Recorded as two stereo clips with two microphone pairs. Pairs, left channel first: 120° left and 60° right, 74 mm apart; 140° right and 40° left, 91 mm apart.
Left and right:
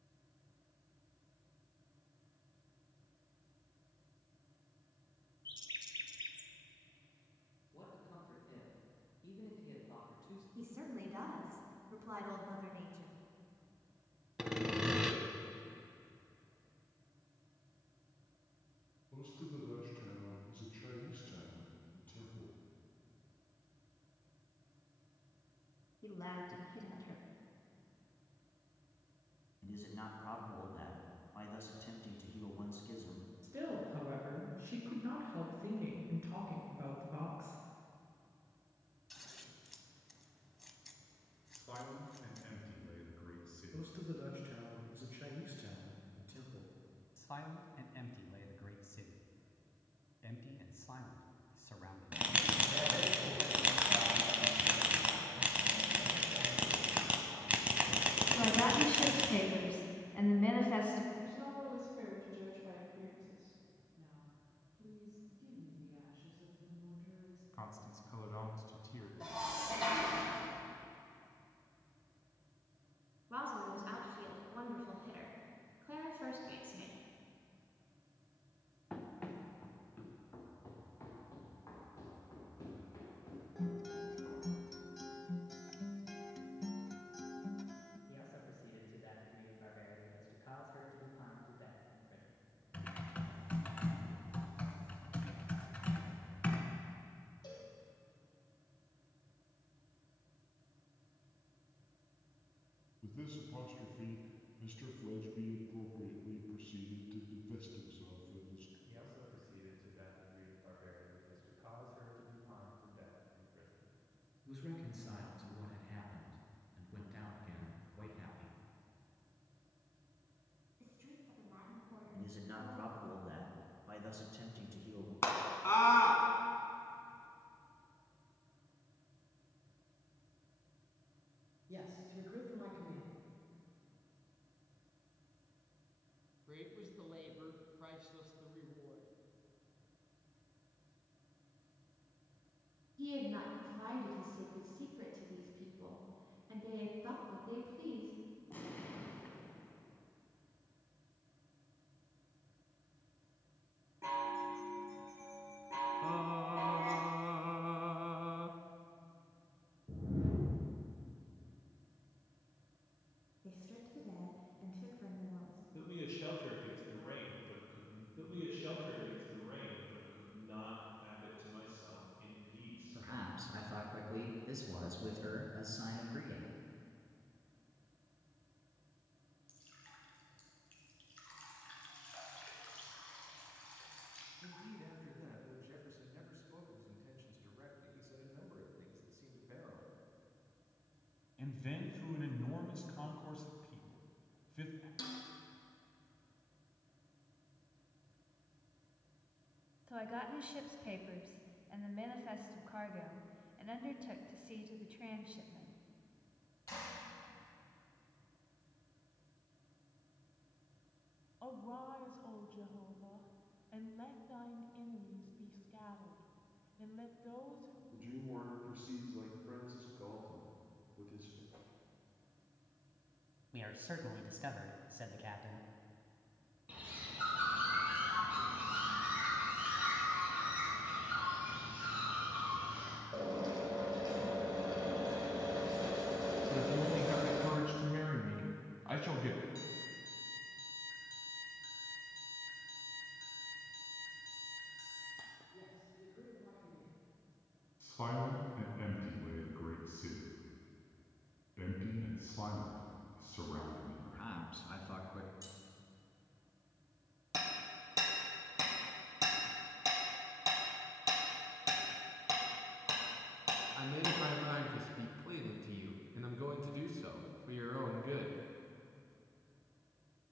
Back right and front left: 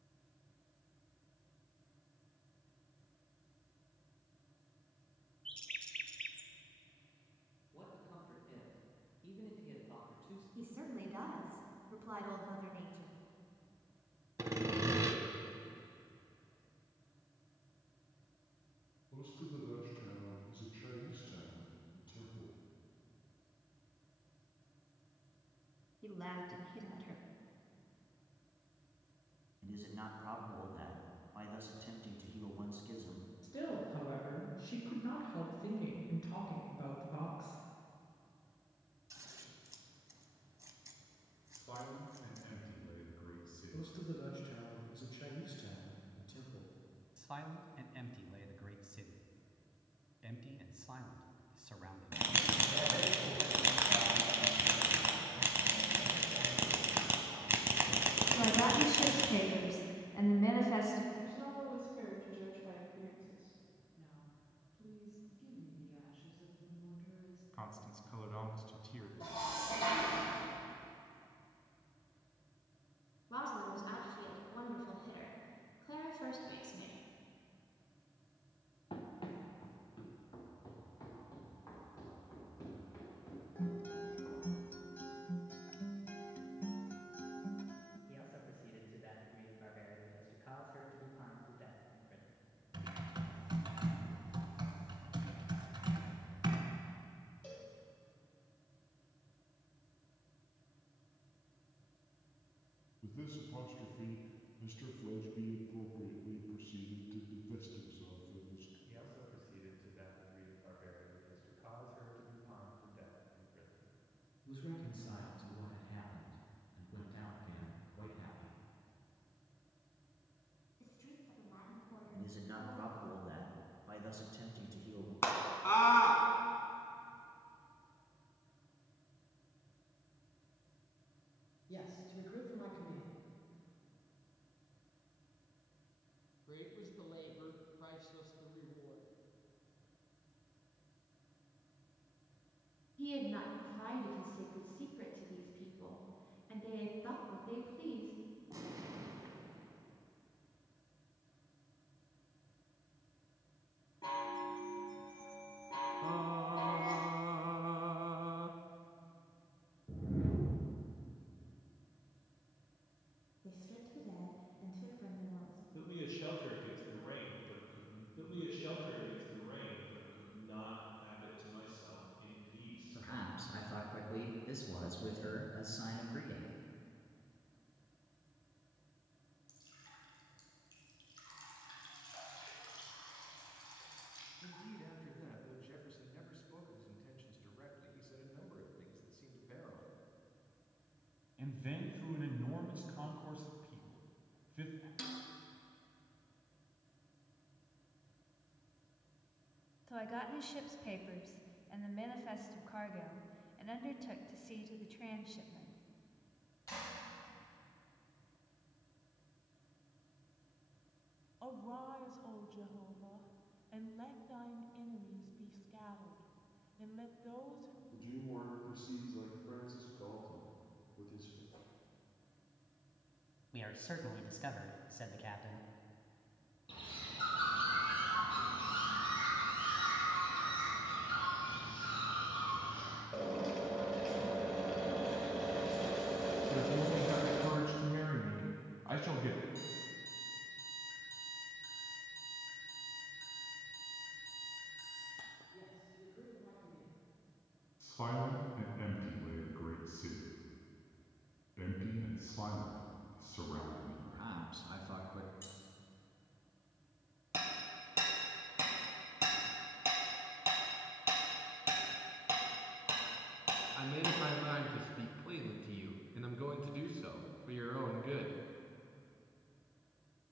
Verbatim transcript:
What a comfort if, even if he had thought her too. He certainly does, replied Old Mother Nature. Close to the village town is a Chinese town and temple. He laughed and hit at her. And is it not probable that, by thus attempting to heal one schism... Still, however, she could not help thinking and talking about the fox. Silent and empty lay the great city. Close to the Dutch town is a Chinese town and temple. Silent and empty lay the great city. Empty and silent, surrounded. So I got you ship's papers and the manifesto. There's no Holy Spirit to judge by appearances. Now, please give me the ashes of the mourners. Constance colored almost to tears. Rosalind was outfield, wonderful hitter. Clara first base, Mayor. He also proceeded to that degree of barbarity as to cause her to be pined to death in prison. With this apostrophe, Mister Fledgeby appropriately proceeded to divest himself of his... He also proceeded to that degree of barbarity as to cause her to be pined to death in prison. He was reconciled to what had happened and went out again quite happy. The streets of the Latin Quarter... And is it not probable that, by thus attempting to heal... Ah! Yes, to recruit for my command. Great was the labor, priceless the reward. He had not confided his sacred secret to these people, and they had thought what they pleased. Uh... They stripped the dead and took from the nose. Built me a shelter against the rain, but could built me a shelter against the rain, but could not have it to myself in peace. Perhaps, I thought quickly, this was, with her, a sign of greeting. Indeed, after that, though Jefferson never spoke of his intentions directly, he said a number of things that seemed to bear on them. And then, through an enormous concourse of people, Fifth... So I got his ship's papers and the manifest of cargo, and undertook to see to the transshipment. Arise, O Jehovah, and let thine enemies be scattered, and let those who... The dream warrior proceeds like Francis Galton, with his... We are certainly discovered, said the captain. But if you only have the courage to marry me, I shall get... Yes, to recruit for my command. Silent and empty lay the great city. Empty and silent, surrounding me. Perhaps, I thought quick... I made up my mind to speak plainly to you, and I'm going to do so, for your own good.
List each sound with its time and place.
5.5 s a bird: 60° right, 0.8 m
7.7 s a man speaking: 160° left, 4.5 m
10.6 s a woman speaking: 20° right, 2.5 m
14.4 s sawing: 15° left, 1.0 m
19.1 s a man speaking: 170° right, 5.5 m
26.0 s a woman speaking: 125° left, 1.5 m
29.6 s a man speaking: 90° left, 2 m
33.4 s a woman speaking: 100° right, 3.5 m
39.1 s scissors: 35° left, 1.2 m
41.5 s a man speaking: 160° right, 3.5 m
43.7 s a man speaking: 110° right, 3.5 m
47.2 s a man speaking: 110° left, 1.2 m
52.1 s a bell: 5° right, 1.0 m
58.3 s a woman speaking: 175° right, 2 m
61.1 s a woman speaking: 30° right, 6 m
64.0 s a woman speaking: 45° right, 3 m
67.5 s a man speaking: 140° left, 1.6 m
69.2 s dishes clattering: 135° right, 6 m
73.3 s a woman speaking: 115° right, 2.5 m
78.9 s running footsteps: 155° right, 2 m; by 84.5 s 160° left, 8 m
83.5 s a guitar: 140° right, 0.8 m
88.1 s a man speaking: 150° left, 3 m
92.7 s typing on a keyboard: 55° left, 1.3 m
97.4 s a cowbell: 140° left, 3.5 m
103.0 s a man speaking: 175° right, 1.8 m
108.9 s a man speaking: 35° right, 4.5 m
114.5 s a man speaking: 140° right, 4 m
120.8 s a woman speaking: 100° right, 2.5 m
122.1 s a man speaking: 10° right, 3 m
125.2 s a scream: 165° left, 2.5 m
131.7 s a man speaking: 100° right, 4 m
136.5 s a woman speaking: 130° right, 1.8 m
143.0 s a woman speaking: 70° right, 3.5 m
148.5 s an explosion: 65° left, 1.2 m
154.0 s a chime: 105° right, 3 m
156.0 s singing: 10° left, 0.9 m
159.9 s a whoosh: 65° right, 2 m
163.4 s a woman speaking: 165° right, 2.5 m
165.7 s a man speaking: 170° left, 3.5 m
168.2 s a man speaking: 115° right, 5.5 m
172.9 s a man speaking: 85° right, 2.5 m
179.5 s dripping: 165° right, 2.5 m
184.4 s a man speaking: 65° right, 2 m
191.4 s a man speaking: 60° left, 1.5 m
195.0 s a snare drum: 135° left, 2.5 m
199.9 s a woman speaking: 55° right, 1.1 m
206.7 s a clap: 165° left, 6 m
211.4 s a woman speaking: 110° left, 1.0 m
217.9 s a man speaking: 120° right, 4 m
221.5 s a whoosh: 120° right, 3.5 m
223.5 s a man speaking: 80° right, 1.1 m
226.7 s a bird: 125° right, 3 m
233.1 s a drill: 50° right, 3 m
236.5 s a man speaking: 5° left, 1.4 m
239.6 s an alarm clock: 160° left, 2.5 m
245.5 s a man speaking: 145° left, 4 m
247.8 s a man speaking: 170° left, 1.7 m
254.0 s a man speaking: 55° left, 1.8 m
255.4 s keys jangling: 80° right, 1.8 m
257.3 s hammering: 20° right, 3.5 m
263.8 s a man speaking: 30° right, 2 m